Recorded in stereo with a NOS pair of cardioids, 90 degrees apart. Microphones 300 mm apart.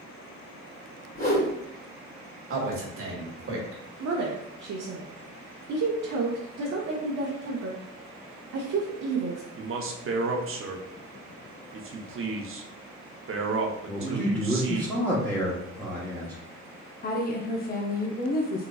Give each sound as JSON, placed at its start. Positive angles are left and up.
{"t": 1.1, "sound": "a whoosh", "azimuth_deg": 30, "distance_m": 1.9}
{"t": 2.5, "sound": "a man speaking", "azimuth_deg": -50, "distance_m": 1.3}
{"t": 4.0, "sound": "a woman speaking", "azimuth_deg": -65, "distance_m": 0.8}
{"t": 9.6, "sound": "a man speaking", "azimuth_deg": -45, "distance_m": 0.8}
{"t": 13.9, "sound": "a man speaking", "azimuth_deg": 5, "distance_m": 1.0}
{"t": 17.0, "sound": "a woman speaking", "azimuth_deg": 30, "distance_m": 0.6}